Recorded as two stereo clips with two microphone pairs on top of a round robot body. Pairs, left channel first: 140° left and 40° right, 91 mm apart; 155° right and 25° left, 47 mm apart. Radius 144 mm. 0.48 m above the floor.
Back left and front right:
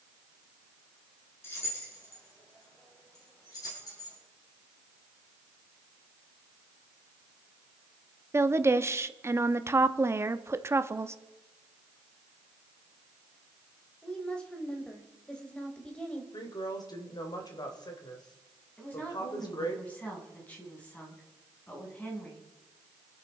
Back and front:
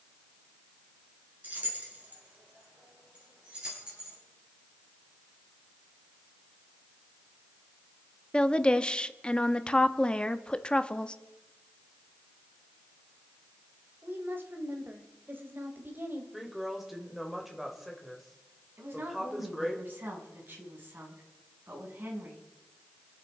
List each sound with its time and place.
1.4 s keys jangling: 80° left, 5.5 m; by 4.2 s 95° left, 9 m
8.3 s a woman speaking: 85° right, 1.2 m
14.0 s a woman speaking: 65° left, 3 m
16.3 s a woman speaking: 105° left, 3 m
18.8 s a woman speaking: 70° left, 5 m